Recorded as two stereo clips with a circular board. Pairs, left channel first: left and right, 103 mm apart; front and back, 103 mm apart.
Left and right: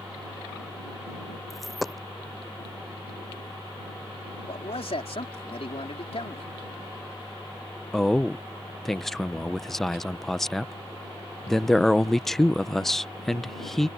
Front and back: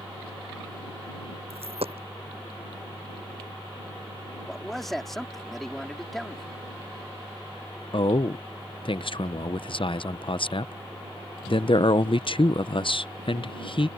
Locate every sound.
1.5 s a dropped coin: straight behind
4.5 s a man speaking: 85° left
7.9 s a man speaking: 5° left